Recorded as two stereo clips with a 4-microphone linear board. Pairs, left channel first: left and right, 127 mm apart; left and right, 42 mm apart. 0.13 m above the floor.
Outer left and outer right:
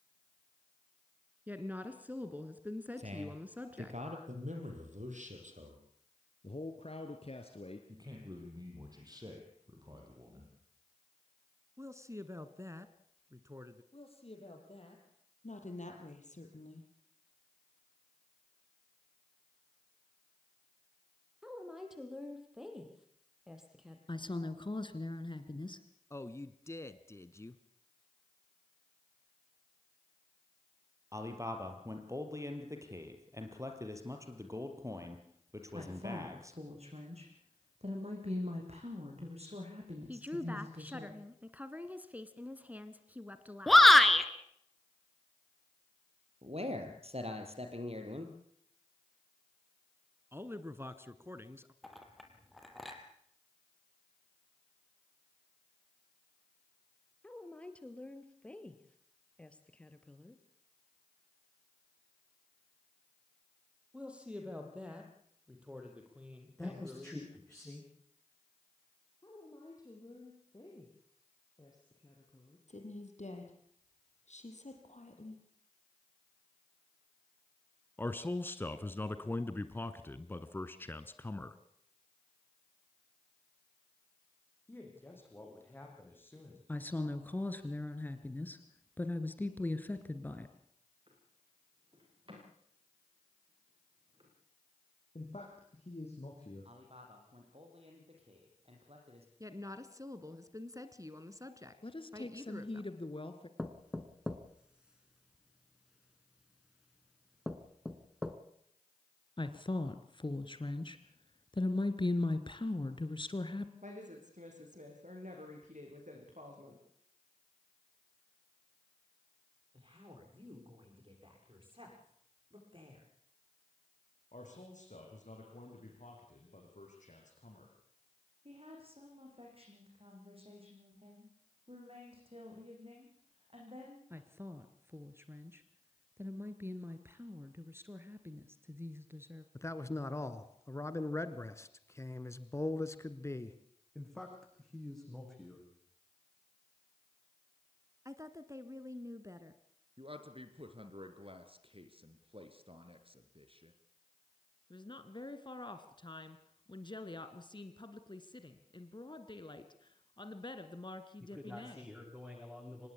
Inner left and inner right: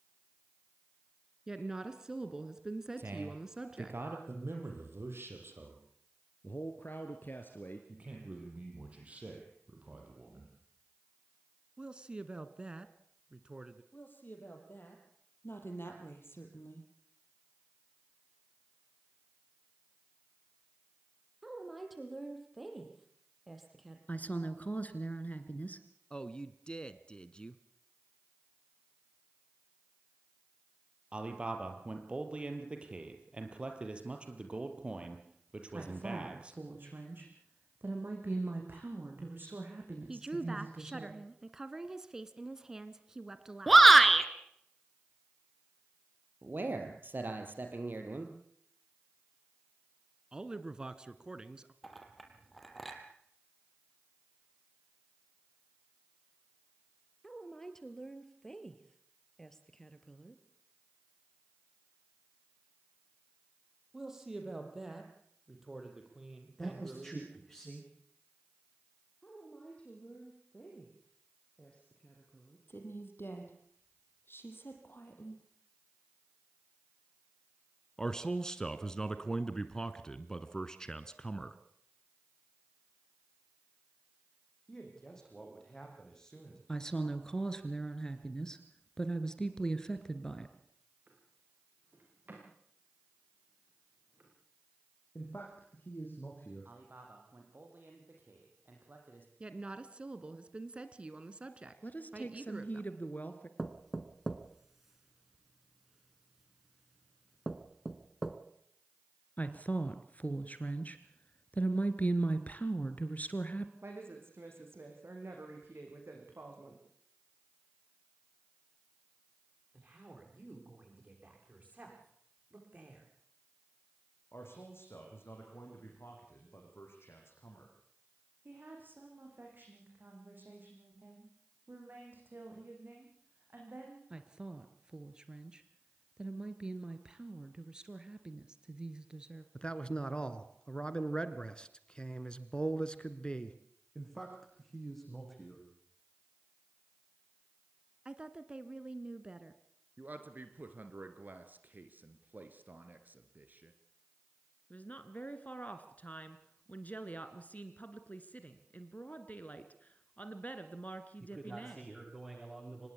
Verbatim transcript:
Yet not a syllable has been said to you on the Sam, you subject. gotta the memory of those ships, though. The whole crowd of castaway. You can't really mean what you say, replied the woman. We'll see about that, retorted the... We'll see about that. Not in that way, certainly. How am I to learn faith? Asked the cat. I saw no cause for their unhappiness. Oh, you did, did you? Ali Baba went boldly into the cave and collected as much of the gold coin, which was in bags. Foolish wretch, that it might be in my power to restore happiness. He drew back, shuddering, and covering his face in his hands, he wept aloud. Why? Where? Said I, stepping near to him. All LibriVox recordings. How am I to learn faith? Asked the caterpillar. We'll see about that, retorted the queen. That was the treatment, you see. How am I to learn faith? Asked the caterpillar. Sydney's dead, she said quietly. Our soul stuff is not a coin to be pocketed by the first chance comer. He had guessed what would happen as soon as... I saw no cause for their unhappiness, but I was deeply affected by it. In fact, he is not here. Ali Baba went boldly into the cave and collected his... Yet not a syllable has been said to you on the subject. Let us take some heed of the welfare... I thought, foolish wretch, that it might be in my power to restore happiness. My visits to Missus Smith are never repeated within twelve months. But how are you going to get back yourself? Look there. Our soul stuff is not a coin to be pocketed by the first chance comer. We had some affectionate conversation with him, remained till evening, and then... I thought, foolish wretch, that it might be in my power to restore happiness to these who deserve. But that was not all. A Robin Redbreast came as bold as could be. In fact, he is not here. I thought that they really knew better. You ought to be put under a glass case and placed on exhibition. It was not very far off the time when Jelliot was seen publicly sitting in broad daylight on the bed of the Marquis d'Épinay. You could not see her going along the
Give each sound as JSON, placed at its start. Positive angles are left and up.
{"t": 1.5, "sound": "a woman speaking", "side_deg": -15, "distance_m": 1.5}
{"t": 3.0, "sound": "a man speaking", "side_deg": -65, "distance_m": 3.0}
{"t": 4.3, "sound": "a man speaking", "side_deg": -75, "distance_m": 5.0}
{"t": 6.4, "sound": "a man speaking", "side_deg": 55, "distance_m": 1.8}
{"t": 7.9, "sound": "a man speaking", "side_deg": -30, "distance_m": 5.5}
{"t": 11.8, "sound": "a man speaking", "side_deg": -25, "distance_m": 1.3}
{"t": 13.9, "sound": "a man speaking", "side_deg": 50, "distance_m": 5.0}
{"t": 15.4, "sound": "a woman speaking", "side_deg": 70, "distance_m": 4.0}
{"t": 21.4, "sound": "a woman speaking", "side_deg": -5, "distance_m": 4.0}
{"t": 24.1, "sound": "a woman speaking", "side_deg": 40, "distance_m": 1.9}
{"t": 26.1, "sound": "a man speaking", "side_deg": 20, "distance_m": 1.1}
{"t": 31.1, "sound": "a man speaking", "side_deg": -25, "distance_m": 3.5}
{"t": 35.7, "sound": "a woman speaking", "side_deg": -55, "distance_m": 6.0}
{"t": 40.1, "sound": "a woman speaking", "side_deg": -15, "distance_m": 1.2}
{"t": 43.7, "sound": "a shout", "side_deg": 0, "distance_m": 1.5}
{"t": 46.4, "sound": "a man speaking", "side_deg": -50, "distance_m": 3.5}
{"t": 50.3, "sound": "a man speaking", "side_deg": -20, "distance_m": 1.2}
{"t": 51.8, "sound": "a clink", "side_deg": 0, "distance_m": 3.0}
{"t": 57.2, "sound": "a woman speaking", "side_deg": 10, "distance_m": 2.5}
{"t": 63.9, "sound": "a man speaking", "side_deg": -10, "distance_m": 4.0}
{"t": 66.6, "sound": "a man speaking", "side_deg": 5, "distance_m": 7.0}
{"t": 69.2, "sound": "a woman speaking", "side_deg": 30, "distance_m": 4.5}
{"t": 72.7, "sound": "a woman speaking", "side_deg": 65, "distance_m": 4.0}
{"t": 78.0, "sound": "a man speaking", "side_deg": 15, "distance_m": 1.1}
{"t": 84.7, "sound": "a man speaking", "side_deg": 15, "distance_m": 7.0}
{"t": 86.7, "sound": "a woman speaking", "side_deg": 15, "distance_m": 2.0}
{"t": 91.1, "sound": "a drawer", "side_deg": -45, "distance_m": 8.0}
{"t": 95.2, "sound": "a man speaking", "side_deg": 55, "distance_m": 5.0}
{"t": 96.7, "sound": "a man speaking", "side_deg": -55, "distance_m": 6.5}
{"t": 99.4, "sound": "a woman speaking", "side_deg": -25, "distance_m": 1.6}
{"t": 101.8, "sound": "a woman speaking", "side_deg": 45, "distance_m": 1.9}
{"t": 103.6, "sound": "knocking", "side_deg": -10, "distance_m": 1.4}
{"t": 109.4, "sound": "a woman speaking", "side_deg": 40, "distance_m": 1.8}
{"t": 113.8, "sound": "a woman speaking", "side_deg": -75, "distance_m": 7.5}
{"t": 119.7, "sound": "a woman speaking", "side_deg": -40, "distance_m": 8.5}
{"t": 124.3, "sound": "a man speaking", "side_deg": 75, "distance_m": 6.0}
{"t": 128.4, "sound": "a woman speaking", "side_deg": -50, "distance_m": 8.5}
{"t": 134.1, "sound": "a woman speaking", "side_deg": -20, "distance_m": 2.0}
{"t": 139.6, "sound": "a man speaking", "side_deg": 25, "distance_m": 1.4}
{"t": 143.9, "sound": "a man speaking", "side_deg": 5, "distance_m": 8.5}
{"t": 148.1, "sound": "a woman speaking", "side_deg": -25, "distance_m": 1.2}
{"t": 150.0, "sound": "a man speaking", "side_deg": -45, "distance_m": 2.0}
{"t": 154.7, "sound": "a woman speaking", "side_deg": 40, "distance_m": 1.7}
{"t": 161.2, "sound": "a man speaking", "side_deg": -5, "distance_m": 9.0}